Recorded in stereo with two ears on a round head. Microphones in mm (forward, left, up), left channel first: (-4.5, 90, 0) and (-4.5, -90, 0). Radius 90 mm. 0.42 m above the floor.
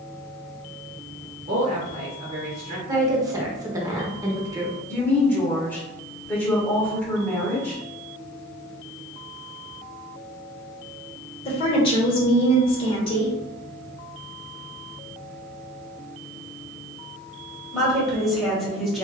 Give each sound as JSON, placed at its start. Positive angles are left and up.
{"t": 1.5, "sound": "a woman speaking", "side_deg": -30, "distance_m": 0.9}
{"t": 2.9, "sound": "a woman speaking", "side_deg": -15, "distance_m": 0.8}
{"t": 4.9, "sound": "a woman speaking", "side_deg": 10, "distance_m": 0.9}
{"t": 11.4, "sound": "a woman speaking", "side_deg": 25, "distance_m": 1.5}
{"t": 17.7, "sound": "a woman speaking", "side_deg": 0, "distance_m": 1.7}